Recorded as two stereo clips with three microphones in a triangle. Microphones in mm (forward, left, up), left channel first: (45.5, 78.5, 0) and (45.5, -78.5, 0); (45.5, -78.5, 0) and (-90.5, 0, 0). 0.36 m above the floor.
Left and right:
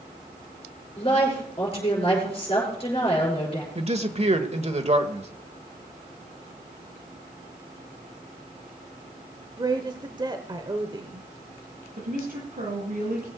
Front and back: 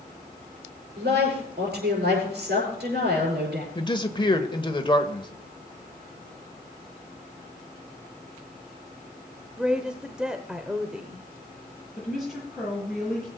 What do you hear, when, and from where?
1.0 s a woman speaking: 145° left, 7 m
3.8 s a man speaking: 75° right, 1.3 m
9.6 s a woman speaking: 130° right, 0.9 m
12.0 s a woman speaking: 120° right, 9.5 m